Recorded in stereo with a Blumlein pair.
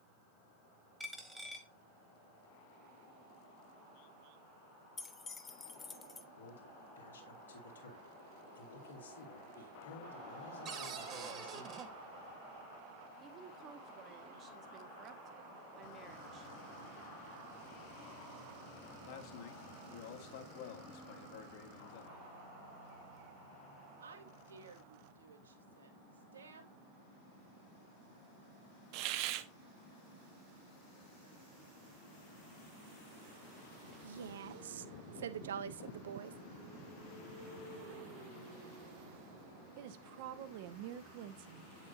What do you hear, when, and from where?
1.0 s a dropped coin: 5° right, 1.7 m
5.0 s keys jangling: 20° left, 0.9 m
6.3 s a man speaking: 70° left, 3 m
10.7 s a cupboard door: 30° right, 1.6 m
13.2 s a woman speaking: 30° right, 1.3 m
19.1 s a man speaking: 50° left, 2.0 m
24.0 s a woman speaking: 70° right, 1.7 m
28.9 s a hiss: 45° right, 0.7 m
34.0 s a woman speaking: 65° right, 0.7 m
39.8 s a woman speaking: 50° right, 0.9 m